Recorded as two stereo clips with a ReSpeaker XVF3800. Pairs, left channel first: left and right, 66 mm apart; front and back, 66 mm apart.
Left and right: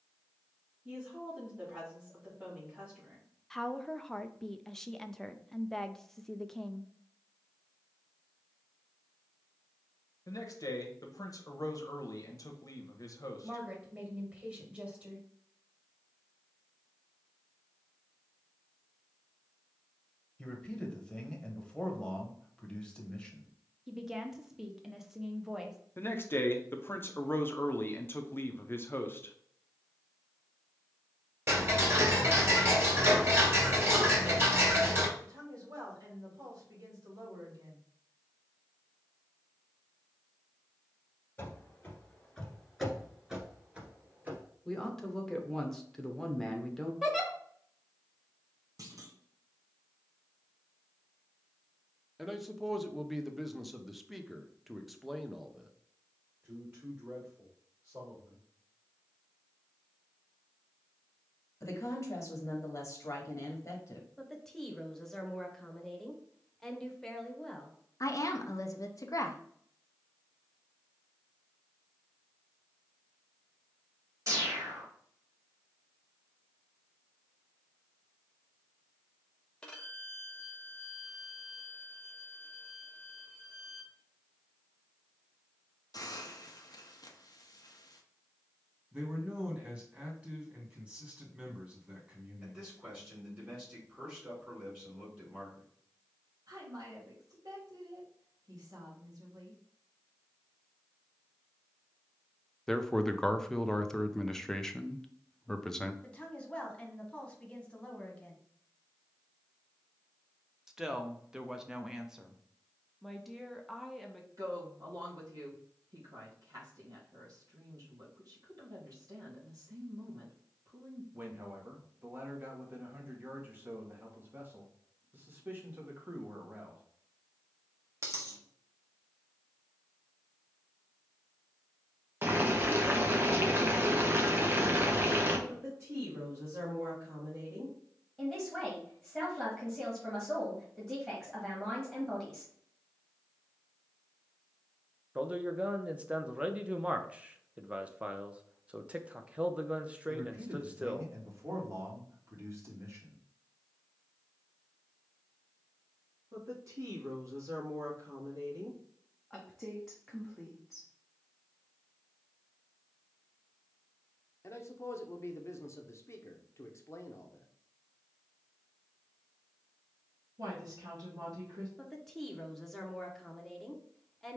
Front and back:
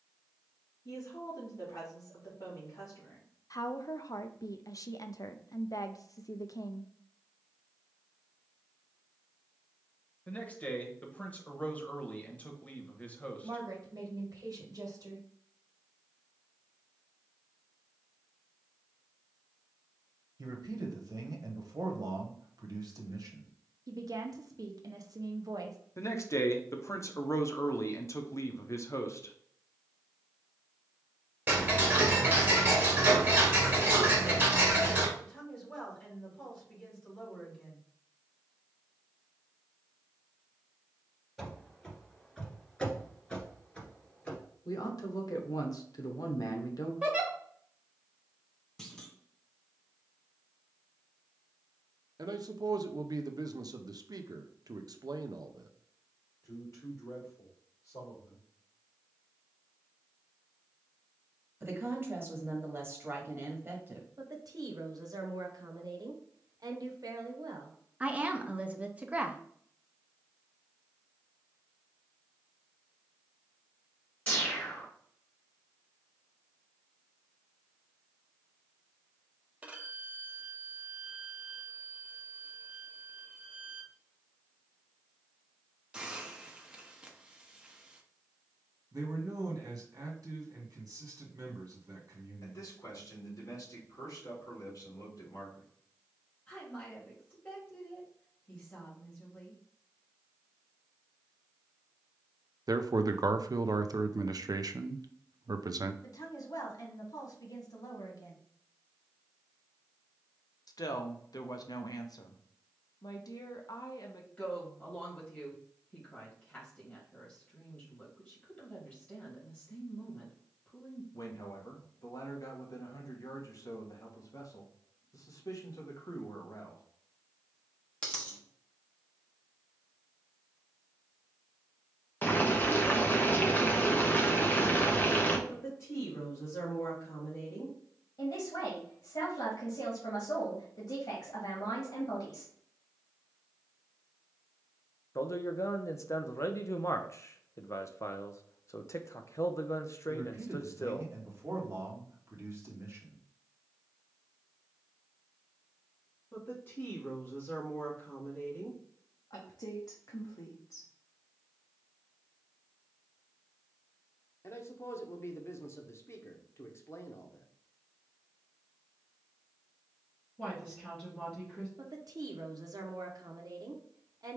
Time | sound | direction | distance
0.8 | a woman speaking | 20° right | 2.5 m
3.5 | a woman speaking | 10° left | 0.5 m
10.3 | a man speaking | 65° left | 1.0 m
13.4 | a woman speaking | 155° right | 1.8 m
20.4 | a man speaking | 165° left | 1.2 m
23.9 | a woman speaking | 170° right | 0.8 m
26.0 | a man speaking | 35° left | 0.7 m
31.5 | ticking | 125° right | 1.9 m
35.2 | a woman speaking | 70° right | 2.5 m
41.4 | running footsteps | 85° left | 1.6 m
44.6 | a man speaking | 5° left | 1.1 m
47.0 | a giggle | 150° right | 1.3 m
48.8 | a clunk | 80° right | 1.1 m
52.2 | a man speaking | straight behind | 0.6 m
56.4 | a man speaking | 35° right | 3 m
61.6 | a woman speaking | 125° left | 1.2 m
64.2 | a woman speaking | 175° left | 1.1 m
68.0 | a woman speaking | 115° left | 0.7 m
74.3 | a whoosh | 60° right | 3 m
79.6 | a violin | 150° left | 0.8 m
85.9 | a hiss | 105° left | 0.8 m
88.9 | a man speaking | 160° right | 2 m
92.4 | a man speaking | 30° right | 3 m
96.5 | a woman speaking | 65° right | 2.0 m
102.7 | a man speaking | 175° left | 0.5 m
106.0 | a woman speaking | 15° left | 1.3 m
110.7 | a woman speaking | 10° right | 0.8 m
113.0 | a woman speaking | straight ahead | 0.7 m
114.4 | a woman speaking | 70° right | 3 m
121.1 | a man speaking | 30° right | 1.3 m
128.0 | a dropped coin | 70° right | 1.2 m
132.2 | boiling | 50° right | 0.8 m
135.5 | a woman speaking | 40° right | 2.0 m
138.2 | a man speaking | 5° right | 1.8 m
145.2 | a man speaking | 25° right | 0.6 m
150.1 | a man speaking | 135° right | 1.4 m
156.3 | a woman speaking | 60° right | 2 m
159.3 | a woman speaking | straight ahead | 0.8 m
164.4 | a man speaking | 45° left | 0.8 m
170.4 | a woman speaking | 70° right | 1.7 m
171.8 | a woman speaking | 175° left | 1.0 m